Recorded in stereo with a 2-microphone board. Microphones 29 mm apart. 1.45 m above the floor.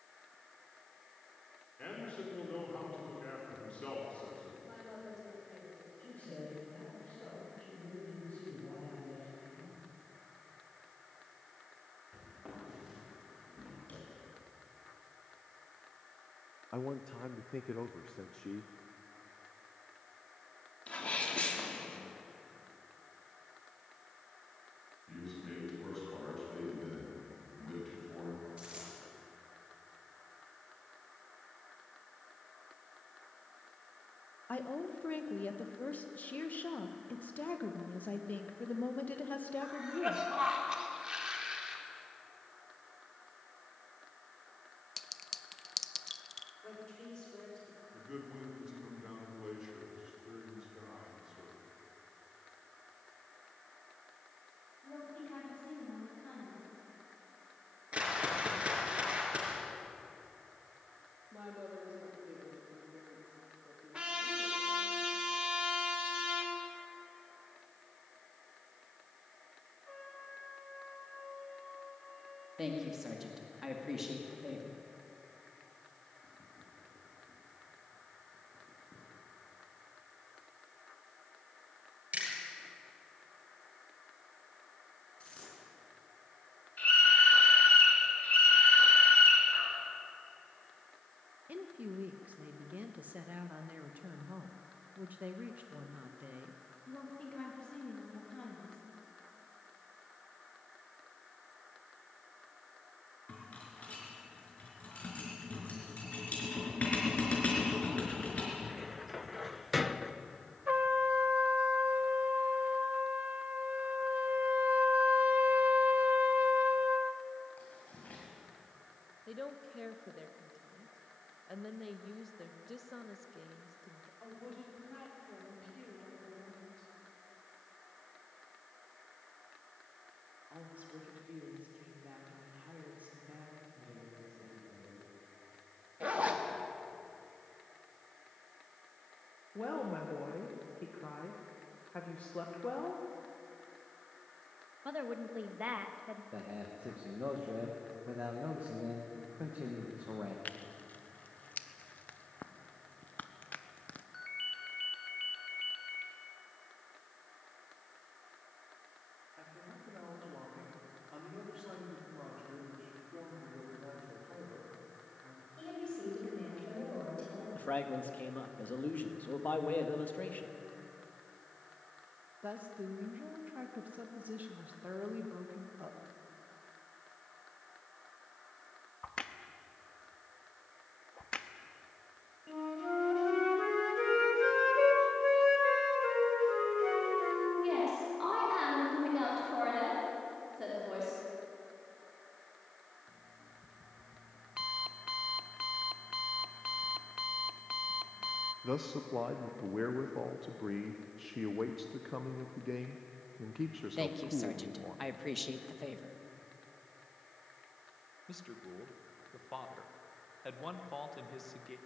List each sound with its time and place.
1.8 s a man speaking: 50° left (ahead or behind), 5 m
4.6 s a woman speaking: 15° left (ahead or behind), 7.5 m
6.0 s a man speaking: 75° left (ahead or behind), 9 m
12.1 s footsteps: 15° right (ahead or behind), 9 m; by 13.7 s 25° right (ahead or behind), 9 m
13.9 s a drawer: 65° left (ahead or behind), 4 m
16.7 s a man speaking: 25° left (ahead or behind), 0.6 m
20.9 s a sneeze: 50° left (ahead or behind), 3 m
25.1 s a man speaking: 10° left (ahead or behind), 8.5 m
28.6 s a dropped coin: 40° right (ahead or behind), 6.5 m
34.5 s a woman speaking: 85° left, 1.5 m
39.6 s a cough: 30° right (ahead or behind), 3.5 m
45.0 s a clink: 5° left (ahead or behind), 0.7 m
46.6 s a woman speaking: 35° left (ahead or behind), 6.5 m
47.9 s a man speaking: 20° right (ahead or behind), 4.5 m
54.8 s a woman speaking: 85° left, 8.5 m
57.9 s a whoosh: 50° right (ahead or behind), 5.5 m
61.3 s a woman speaking: 70° right (ahead or behind), 3.5 m
63.9 s a trumpet: 35° right (ahead or behind), 5.5 m
69.8 s a trumpet: 25° left (ahead or behind), 5 m
72.6 s a woman speaking: 15° right (ahead or behind), 2 m
76.2 s footsteps: 75° left (ahead or behind), 8 m; by 79.1 s 70° left (ahead or behind), 5.5 m
82.1 s chewing: 60° right (ahead or behind), 6.5 m
85.2 s a dropped coin: 40° left (ahead or behind), 7 m
86.8 s a scream: 85° left, 7 m
91.5 s a woman speaking: 75° right (ahead or behind), 1.0 m
96.9 s a woman speaking: 35° left (ahead or behind), 2.5 m
103.3 s a rattle: 60° left (ahead or behind), 4.5 m
108.6 s a cupboard door: 5° right (ahead or behind), 0.8 m
110.7 s a trumpet: 60° right (ahead or behind), 0.7 m
117.6 s writing: 70° left (ahead or behind), 5.5 m
119.3 s a woman speaking: 5° left (ahead or behind), 1.2 m
124.2 s a woman speaking: 30° left (ahead or behind), 4 m
130.5 s a woman speaking: 75° right (ahead or behind), 4 m
133.8 s a man speaking: 25° left (ahead or behind), 9 m
136.0 s a zipper: 60° right (ahead or behind), 1.9 m
139.6 s a woman speaking: 60° left (ahead or behind), 1.7 m
144.8 s a woman speaking: 65° right (ahead or behind), 1.5 m
146.3 s a man speaking: 70° right (ahead or behind), 1.7 m
150.4 s tearing paper: 75° left (ahead or behind), 0.7 m
154.1 s a ringtone: 10° left (ahead or behind), 2.0 m
159.4 s a man speaking: 30° right (ahead or behind), 4.5 m
165.6 s a woman speaking: 40° left (ahead or behind), 7 m
167.6 s a man speaking: 80° left, 1.7 m
172.4 s a woman speaking: 85° right, 1.8 m
179.0 s a crack: 35° left (ahead or behind), 1.0 m
182.5 s a flute: 10° right (ahead or behind), 3.5 m
187.6 s a woman speaking: 15° right (ahead or behind), 4 m
193.1 s an alarm clock: 30° right (ahead or behind), 0.9 m
198.6 s a man speaking: 5° right (ahead or behind), 0.9 m
204.0 s a woman speaking: 5° right (ahead or behind), 1.3 m
208.3 s a man speaking: 5° left (ahead or behind), 1.2 m